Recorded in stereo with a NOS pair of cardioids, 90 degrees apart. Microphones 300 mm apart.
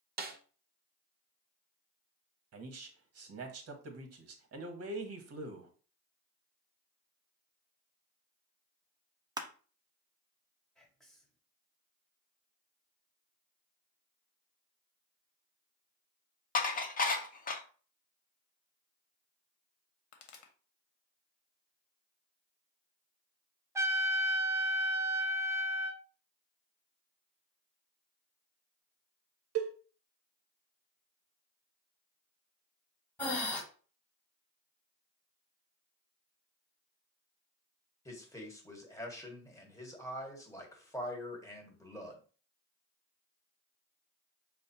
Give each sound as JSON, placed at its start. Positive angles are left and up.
{"t": 0.2, "sound": "a snare drum", "azimuth_deg": -30, "distance_m": 0.7}
{"t": 2.5, "sound": "a man speaking", "azimuth_deg": -50, "distance_m": 1.2}
{"t": 9.4, "sound": "crushing", "azimuth_deg": -10, "distance_m": 0.7}
{"t": 10.8, "sound": "whispering", "azimuth_deg": 0, "distance_m": 1.4}
{"t": 16.6, "sound": "dishes clattering", "azimuth_deg": 30, "distance_m": 0.7}
{"t": 20.1, "sound": "a pop", "azimuth_deg": 65, "distance_m": 1.0}
{"t": 23.8, "sound": "a trumpet", "azimuth_deg": -10, "distance_m": 0.6}
{"t": 29.6, "sound": "a cowbell", "azimuth_deg": -50, "distance_m": 0.6}
{"t": 33.2, "sound": "breathing", "azimuth_deg": 5, "distance_m": 1.5}
{"t": 38.0, "sound": "a man speaking", "azimuth_deg": 10, "distance_m": 1.4}